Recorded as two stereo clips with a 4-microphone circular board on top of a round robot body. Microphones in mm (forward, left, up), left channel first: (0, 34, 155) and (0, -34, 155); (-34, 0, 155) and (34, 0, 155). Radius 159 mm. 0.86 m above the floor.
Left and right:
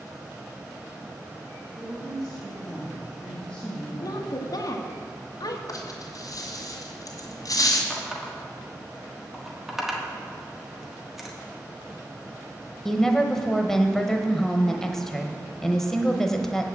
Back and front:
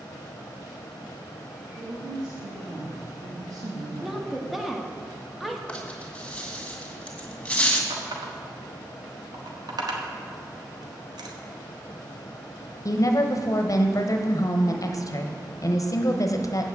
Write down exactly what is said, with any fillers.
Not with that. I... You've never before been further from home than Exeter. In a single visit to that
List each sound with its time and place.
1.8 s a woman speaking: 15° right, 2.5 m; by 4.6 s 40° left, 1.7 m
4.0 s a woman speaking: 90° left, 1.5 m
5.7 s a rattle: 110° left, 2 m
7.9 s a running tap: 5° right, 1.4 m
12.8 s a woman speaking: 170° left, 1.1 m